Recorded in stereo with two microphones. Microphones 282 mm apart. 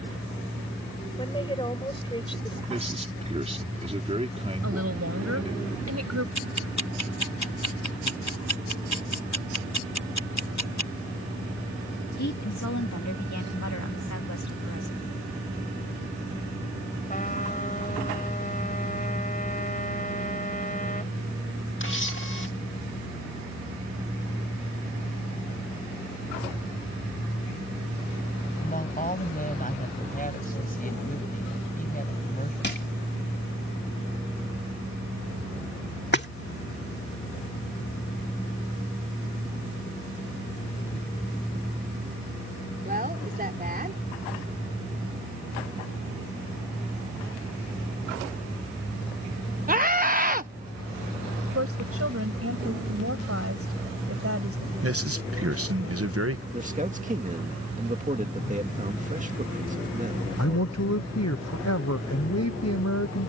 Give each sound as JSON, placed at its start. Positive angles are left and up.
{"t": 1.2, "sound": "a woman speaking", "side_deg": 15}
{"t": 2.7, "sound": "a man speaking", "side_deg": -20}
{"t": 4.6, "sound": "a woman speaking", "side_deg": -60}
{"t": 6.3, "sound": "ticking", "side_deg": 80}
{"t": 12.2, "sound": "a woman speaking", "side_deg": 70}
{"t": 17.1, "sound": "a trumpet", "side_deg": 30}
{"t": 21.8, "sound": "a camera shutter", "side_deg": 45}
{"t": 28.6, "sound": "a woman speaking", "side_deg": 30}
{"t": 32.6, "sound": "crushing", "side_deg": 40}
{"t": 36.1, "sound": "a splash", "side_deg": 40}
{"t": 42.9, "sound": "a woman speaking", "side_deg": -30}
{"t": 49.7, "sound": "a scream", "side_deg": -30}
{"t": 51.4, "sound": "a woman speaking", "side_deg": -55}
{"t": 54.8, "sound": "a man speaking", "side_deg": -55}
{"t": 56.5, "sound": "a man speaking", "side_deg": -25}
{"t": 60.4, "sound": "a man speaking", "side_deg": 65}